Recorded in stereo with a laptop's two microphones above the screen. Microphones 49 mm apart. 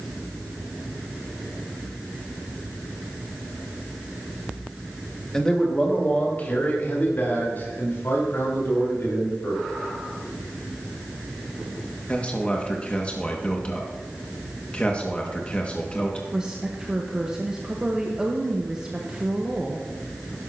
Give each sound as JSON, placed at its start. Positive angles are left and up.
{"t": 5.3, "sound": "a man speaking", "side_deg": 15, "distance_m": 1.5}
{"t": 12.1, "sound": "a man speaking", "side_deg": 25, "distance_m": 1.7}
{"t": 16.3, "sound": "a woman speaking", "side_deg": -15, "distance_m": 1.0}